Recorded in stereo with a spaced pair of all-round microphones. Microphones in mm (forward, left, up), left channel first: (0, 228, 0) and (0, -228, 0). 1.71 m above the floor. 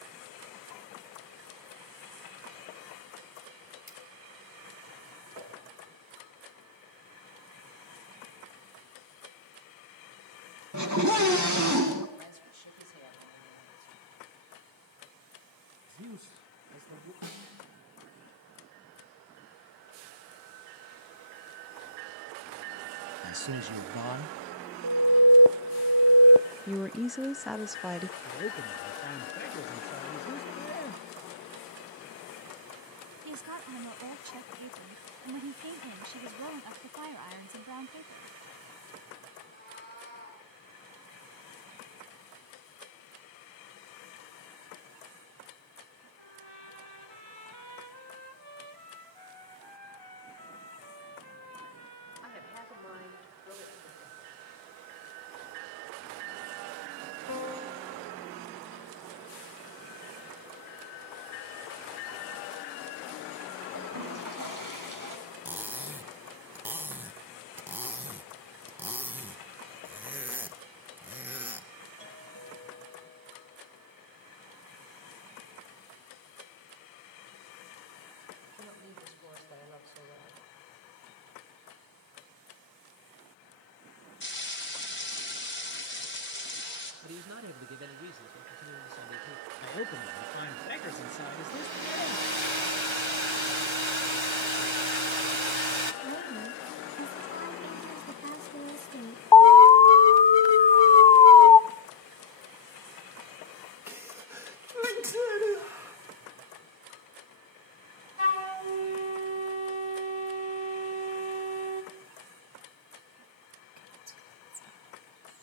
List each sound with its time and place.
3.9 s scissors: 45° right (ahead or behind), 5.5 m
5.3 s a whoosh: 70° right (ahead or behind), 6.5 m
10.7 s a scream: 40° right (ahead or behind), 2.5 m
12.2 s a man speaking: 90° right, 4 m
15.9 s a man speaking: 35° right (ahead or behind), 2.5 m
17.2 s a snare drum: 85° right, 2.5 m
23.2 s a man speaking: 50° right (ahead or behind), 0.8 m
24.8 s an alarm: 60° right (ahead or behind), 0.6 m
26.7 s a woman speaking: centre (ahead or behind), 0.5 m
28.2 s a man speaking: 25° left (ahead or behind), 0.6 m
33.2 s a woman speaking: 50° right (ahead or behind), 0.6 m
39.4 s a cat meowing: 20° left (ahead or behind), 9.5 m
46.2 s a trumpet: 65° right (ahead or behind), 3 m
52.2 s a woman speaking: 35° right (ahead or behind), 6 m
57.3 s a piano: 70° right (ahead or behind), 6.5 m
63.7 s a toilet flushing: 45° right (ahead or behind), 7 m
65.5 s cutlery clinking: 5° right (ahead or behind), 0.9 m
72.0 s a doorbell: 75° right (ahead or behind), 4 m
78.4 s a woman speaking: 40° right (ahead or behind), 6.5 m
84.2 s frying: 25° left (ahead or behind), 4.5 m
87.0 s a man speaking: 35° right (ahead or behind), 1.0 m
89.6 s a man speaking: 25° left (ahead or behind), 1.0 m
91.5 s a hair dryer: 80° right, 1.7 m
96.0 s a woman speaking: 20° left (ahead or behind), 2 m
99.3 s an alarm: 65° left (ahead or behind), 0.6 m
103.9 s a sneeze: 5° right (ahead or behind), 2 m
108.2 s a flute: 70° right (ahead or behind), 1.9 m
113.8 s whispering: 70° right (ahead or behind), 2.5 m